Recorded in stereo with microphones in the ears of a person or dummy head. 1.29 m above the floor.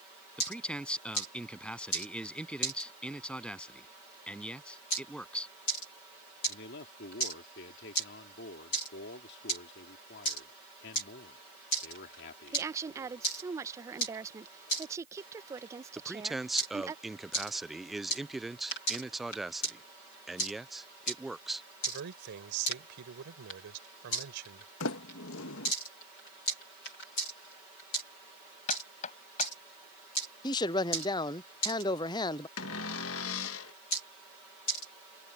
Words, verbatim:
The pretense of incapacity is impudent in its audacity, and yet it works. When they left the wharf, they had taken on board all the stores they required, and more. They were happy. The action added so much to her embarrassment that she kicked her foot against the, the chair. The pretense of incapacity is impudent in its audacity, and yet it works. The very things Saint Peter would have noticed are mentioned. He should run him down, hand over hand.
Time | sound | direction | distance
0.4 | a man speaking | 5° left (ahead or behind) | ?
6.5 | a man speaking | 60° left (ahead or behind) | ?
12.5 | a woman speaking | 15° right (ahead or behind) | ?
15.9 | a man speaking | centre (ahead or behind) | ?
21.9 | a man speaking | 65° right (ahead or behind) | ?
24.8 | a sliding door | 85° left | ?
28.7 | knocking | 40° left (ahead or behind) | ?
30.4 | a man speaking | 20° left (ahead or behind) | ?
32.6 | a cupboard door | 75° left (ahead or behind) | ?